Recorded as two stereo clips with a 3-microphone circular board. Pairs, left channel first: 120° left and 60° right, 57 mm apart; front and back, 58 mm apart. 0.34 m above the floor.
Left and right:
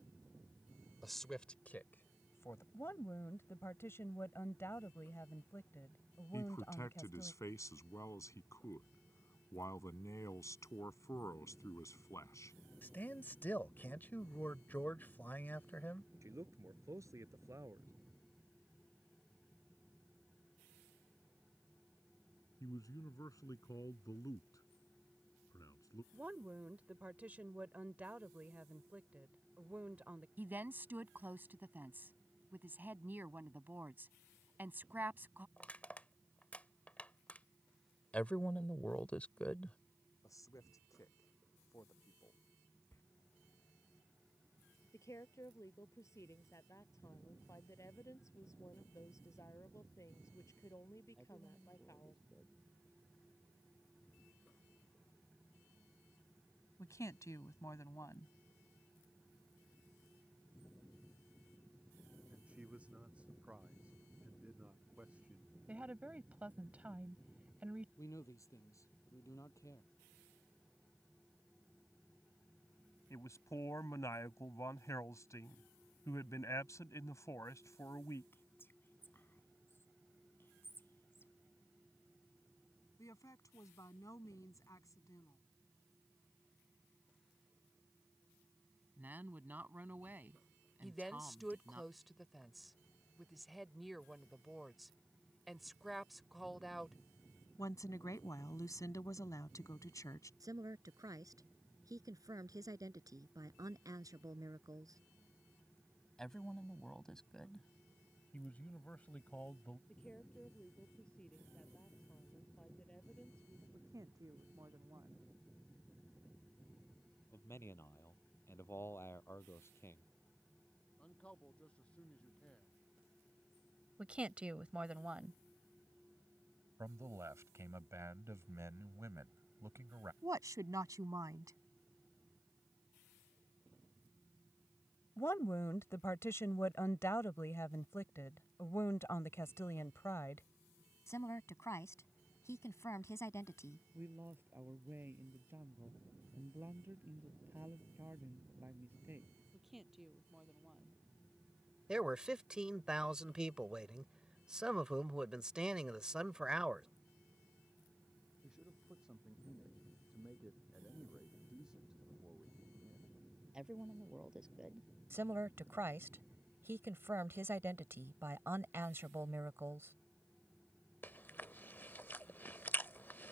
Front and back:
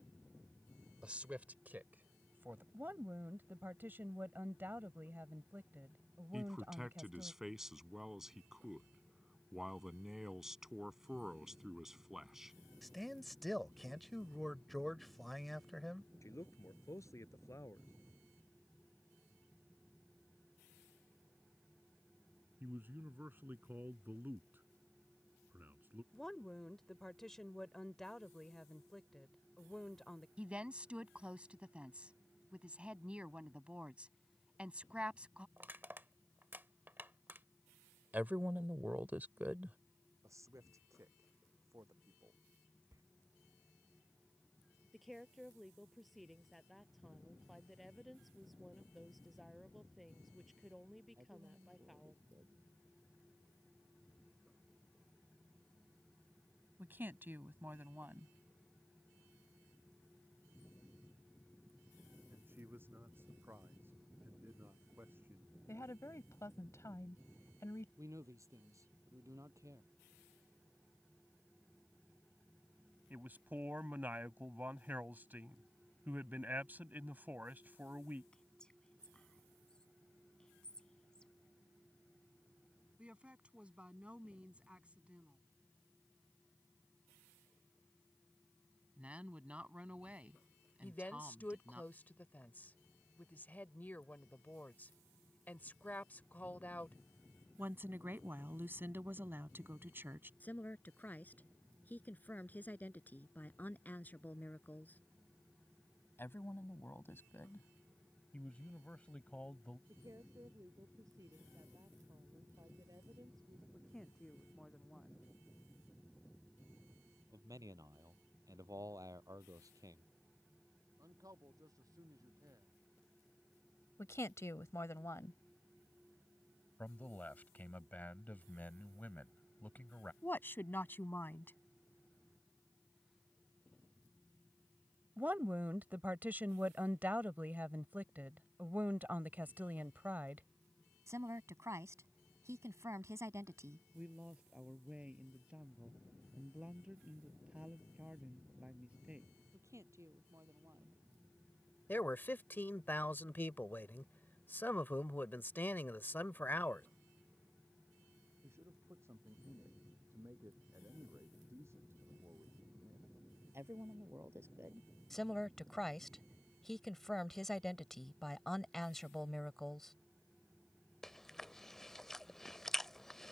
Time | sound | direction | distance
1.0 | a man speaking | 145° right | ?
2.7 | a woman speaking | 140° left | ?
6.3 | a man speaking | 100° left | ?
12.8 | a man speaking | 90° left | ?
16.2 | a man speaking | 30° right | ?
22.6 | a man speaking | 125° left | ?
26.1 | a woman speaking | 75° right | ?
30.4 | a woman speaking | 110° right | ?
35.6 | crushing | 170° left | ?
38.1 | a woman speaking | 165° left | ?
40.2 | a man speaking | 150° left | ?
42.9 | a door slam | 160° left | ?
44.9 | a woman speaking | 90° left | ?
51.1 | a woman speaking | 150° right | ?
56.8 | a woman speaking | 130° left | ?
62.3 | a man speaking | 125° right | ?
65.7 | a woman speaking | straight ahead | ?
68.0 | a man speaking | 150° left | ?
73.1 | a man speaking | 125° left | ?
78.3 | whispering | 75° left | ?
83.0 | a woman speaking | 110° left | ?
89.0 | a woman speaking | 115° right | ?
90.8 | a woman speaking | 30° left | ?
97.6 | a woman speaking | 130° left | ?
100.4 | a woman speaking | 60° right | ?
106.2 | a woman speaking | 45° left | ?
108.3 | a man speaking | 65° left | ?
109.9 | a woman speaking | 165° right | ?
113.7 | a woman speaking | 80° right | ?
117.3 | a man speaking | 165° left | ?
121.0 | a man speaking | 165° right | ?
124.0 | a woman speaking | 10° left | ?
126.8 | a man speaking | 50° right | ?
130.2 | a woman speaking | 50° right | ?
135.2 | a woman speaking | 130° left | ?
141.1 | a woman speaking | 155° left | ?
143.9 | a man speaking | 110° right | ?
149.5 | a woman speaking | 145° right | ?
151.9 | a man speaking | 10° left | ?
158.4 | a man speaking | 135° right | ?
163.5 | a woman speaking | 135° right | ?
165.1 | a woman speaking | 80° right | ?
171.0 | chewing | 80° left | ?